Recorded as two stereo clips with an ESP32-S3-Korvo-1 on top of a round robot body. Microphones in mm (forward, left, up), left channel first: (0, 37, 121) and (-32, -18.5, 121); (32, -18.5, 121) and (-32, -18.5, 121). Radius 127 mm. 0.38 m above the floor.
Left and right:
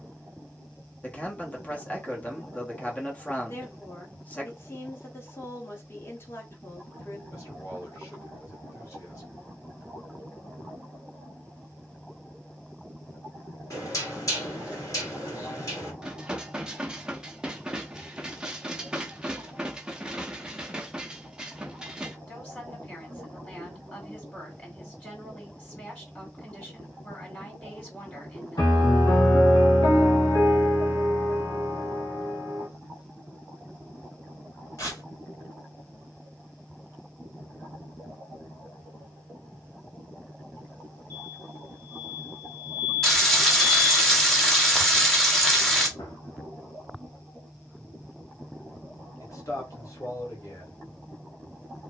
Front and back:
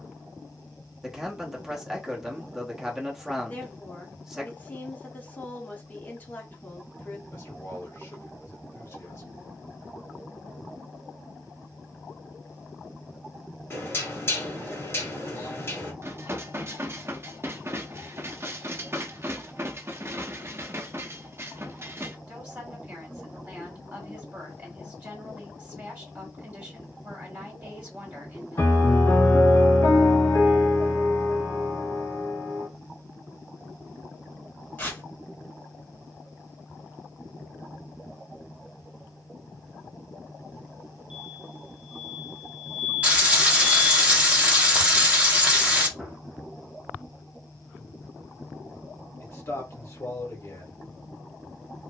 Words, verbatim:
The camp and the press echoed them, though the cabinet frowned. Therefore, Sec- it seems that the soul must be intellectual through... Mister Waller shook with enthusiasm. Doe's sudden appearance in the land of his birth and his generally smashed-up condition were a nine days' wonder in It stopped and swallowed again.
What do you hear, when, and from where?
1.0 s a man speaking: 105° left, 1.1 m
3.5 s a woman speaking: 45° left, 1.2 m
7.3 s a man speaking: 35° left, 1.7 m
13.7 s knocking: 45° left, 1.9 m
16.0 s dishes clattering: 170° left, 0.6 m
22.3 s a woman speaking: 120° left, 1.5 m
28.6 s a piano: 50° left, 0.9 m
34.8 s tearing paper: 50° left, 1.9 m
41.1 s an explosion: 120° left, 1.6 m
43.0 s frying: 135° left, 1.4 m
46.0 s a gunshot: 85° left, 0.6 m
49.2 s a man speaking: 30° left, 1.8 m